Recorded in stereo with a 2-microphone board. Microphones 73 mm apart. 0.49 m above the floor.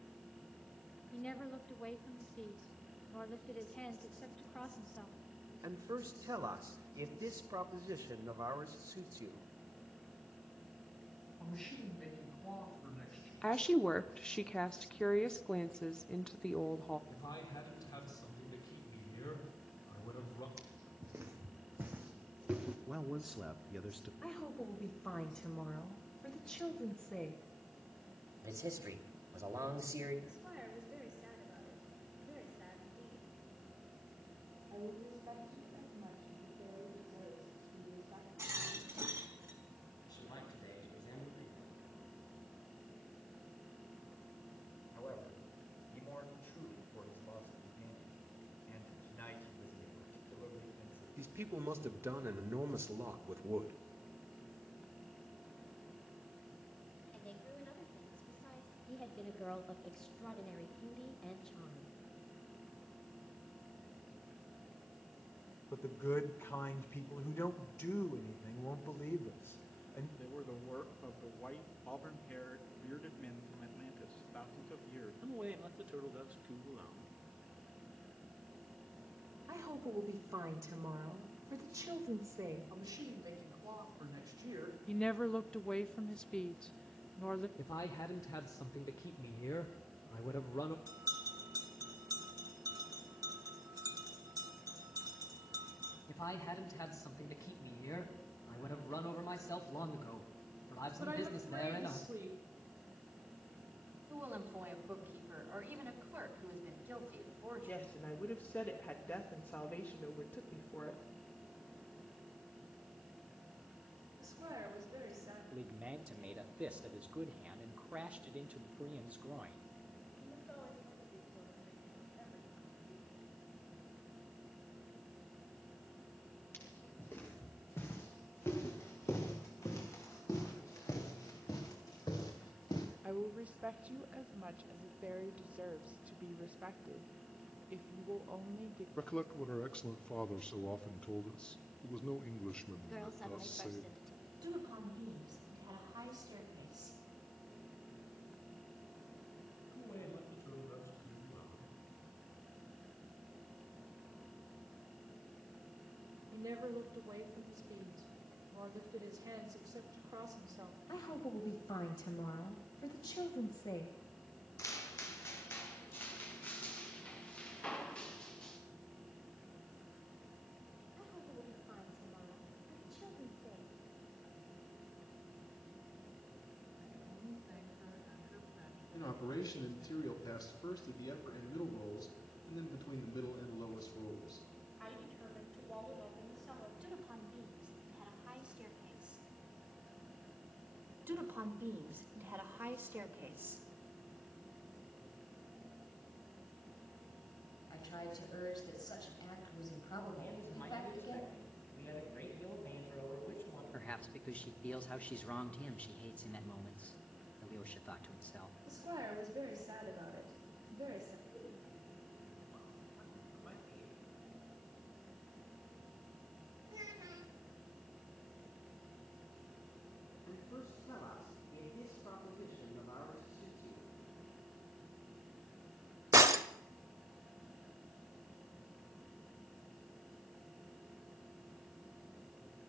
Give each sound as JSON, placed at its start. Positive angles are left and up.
{"t": 1.1, "sound": "a woman speaking", "side_deg": 10, "distance_m": 1.6}
{"t": 5.6, "sound": "a man speaking", "side_deg": -55, "distance_m": 1.8}
{"t": 11.4, "sound": "a man speaking", "side_deg": 5, "distance_m": 9.5}
{"t": 13.4, "sound": "a woman speaking", "side_deg": 10, "distance_m": 1.0}
{"t": 17.1, "sound": "a man speaking", "side_deg": 70, "distance_m": 5.0}
{"t": 20.6, "sound": "footsteps", "side_deg": -50, "distance_m": 1.8}
{"t": 22.9, "sound": "a man speaking", "side_deg": -5, "distance_m": 0.8}
{"t": 24.2, "sound": "a woman speaking", "side_deg": 10, "distance_m": 1.8}
{"t": 28.4, "sound": "a man speaking", "side_deg": -50, "distance_m": 2.5}
{"t": 30.2, "sound": "a woman speaking", "side_deg": -15, "distance_m": 6.5}
{"t": 34.7, "sound": "a woman speaking", "side_deg": -60, "distance_m": 4.0}
{"t": 38.4, "sound": "a rattle", "side_deg": -40, "distance_m": 3.0}
{"t": 40.0, "sound": "a man speaking", "side_deg": 75, "distance_m": 9.0}
{"t": 44.9, "sound": "a man speaking", "side_deg": 30, "distance_m": 4.5}
{"t": 51.2, "sound": "a man speaking", "side_deg": -40, "distance_m": 1.8}
{"t": 57.1, "sound": "a woman speaking", "side_deg": 20, "distance_m": 2.5}
{"t": 58.9, "sound": "a woman speaking", "side_deg": 10, "distance_m": 2.0}
{"t": 65.7, "sound": "a man speaking", "side_deg": 35, "distance_m": 1.6}
{"t": 70.2, "sound": "a man speaking", "side_deg": 15, "distance_m": 1.6}
{"t": 75.2, "sound": "a man speaking", "side_deg": -20, "distance_m": 1.5}
{"t": 79.5, "sound": "a woman speaking", "side_deg": -50, "distance_m": 2.0}
{"t": 82.7, "sound": "a man speaking", "side_deg": -70, "distance_m": 5.0}
{"t": 84.9, "sound": "a woman speaking", "side_deg": 10, "distance_m": 0.8}
{"t": 87.6, "sound": "a man speaking", "side_deg": 50, "distance_m": 1.1}
{"t": 90.9, "sound": "a bell", "side_deg": -60, "distance_m": 1.9}
{"t": 96.1, "sound": "a man speaking", "side_deg": 55, "distance_m": 3.0}
{"t": 101.0, "sound": "a woman speaking", "side_deg": -40, "distance_m": 2.5}
{"t": 104.1, "sound": "a woman speaking", "side_deg": -30, "distance_m": 3.5}
{"t": 107.7, "sound": "a woman speaking", "side_deg": 25, "distance_m": 1.7}
{"t": 114.2, "sound": "a woman speaking", "side_deg": -65, "distance_m": 6.5}
{"t": 115.5, "sound": "a man speaking", "side_deg": -20, "distance_m": 1.0}
{"t": 120.2, "sound": "a woman speaking", "side_deg": 15, "distance_m": 3.0}
{"t": 126.5, "sound": "footsteps", "side_deg": 30, "distance_m": 6.0}
{"t": 133.0, "sound": "a woman speaking", "side_deg": -20, "distance_m": 1.0}
{"t": 139.0, "sound": "a man speaking", "side_deg": 15, "distance_m": 1.0}
{"t": 142.8, "sound": "a woman speaking", "side_deg": 5, "distance_m": 1.5}
{"t": 144.4, "sound": "a woman speaking", "side_deg": -80, "distance_m": 6.5}
{"t": 149.7, "sound": "a man speaking", "side_deg": 40, "distance_m": 6.5}
{"t": 156.3, "sound": "a woman speaking", "side_deg": -65, "distance_m": 2.5}
{"t": 160.9, "sound": "a woman speaking", "side_deg": 70, "distance_m": 2.0}
{"t": 164.6, "sound": "footsteps", "side_deg": 50, "distance_m": 1.6}
{"t": 171.0, "sound": "a woman speaking", "side_deg": -5, "distance_m": 2.5}
{"t": 176.8, "sound": "a woman speaking", "side_deg": -15, "distance_m": 4.0}
{"t": 178.9, "sound": "a man speaking", "side_deg": 75, "distance_m": 4.0}
{"t": 184.8, "sound": "a woman speaking", "side_deg": 5, "distance_m": 10.0}
{"t": 186.8, "sound": "a woman speaking", "side_deg": -15, "distance_m": 4.5}
{"t": 191.1, "sound": "a woman speaking", "side_deg": -30, "distance_m": 2.0}
{"t": 197.7, "sound": "a woman speaking", "side_deg": 75, "distance_m": 7.0}
{"t": 200.2, "sound": "a man speaking", "side_deg": 30, "distance_m": 8.5}
{"t": 203.7, "sound": "a man speaking", "side_deg": 20, "distance_m": 1.3}
{"t": 208.7, "sound": "a woman speaking", "side_deg": -75, "distance_m": 3.5}
{"t": 211.3, "sound": "a man speaking", "side_deg": 15, "distance_m": 6.0}
{"t": 216.7, "sound": "a child speaking", "side_deg": -70, "distance_m": 3.5}
{"t": 220.3, "sound": "a man speaking", "side_deg": 55, "distance_m": 4.5}
{"t": 226.1, "sound": "breaking glass", "side_deg": -50, "distance_m": 1.1}